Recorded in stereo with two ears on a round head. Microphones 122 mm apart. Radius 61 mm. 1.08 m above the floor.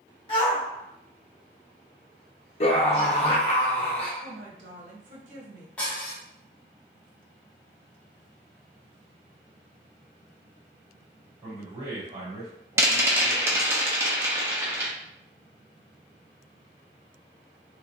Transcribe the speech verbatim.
Oh, my darling, forgive me. From the grave, Heinrich.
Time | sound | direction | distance
0.3 | a shout | 40° left (ahead or behind) | 1.0 m
2.6 | a scream | 45° left (ahead or behind) | 1.1 m
4.2 | a woman speaking | 55° right (ahead or behind) | 1.0 m
5.8 | dishes clattering | 10° left (ahead or behind) | 0.9 m
11.4 | a man speaking | 55° right (ahead or behind) | 1.8 m
12.8 | a rattle | 20° right (ahead or behind) | 0.7 m